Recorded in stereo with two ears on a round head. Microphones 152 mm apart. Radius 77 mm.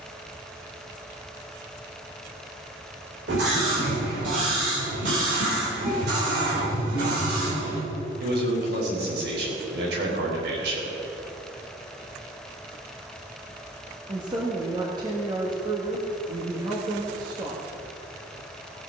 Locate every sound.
3.3 s a scream: 70° right (ahead or behind), 3.5 m; by 7.7 s 55° right (ahead or behind), 3.5 m
8.2 s a man speaking: 75° right (ahead or behind), 4 m
14.1 s a woman speaking: 30° right (ahead or behind), 1.7 m